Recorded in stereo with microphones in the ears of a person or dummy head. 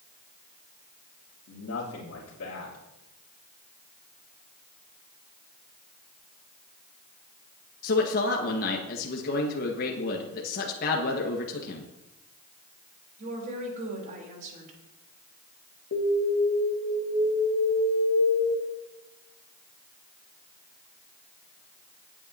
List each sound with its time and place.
1.5 s a man speaking: 75° left (ahead or behind), 3 m
7.8 s a man speaking: 55° left (ahead or behind), 1.5 m
13.2 s a woman speaking: 40° right (ahead or behind), 3.5 m
15.9 s an alarm: 70° left (ahead or behind), 2 m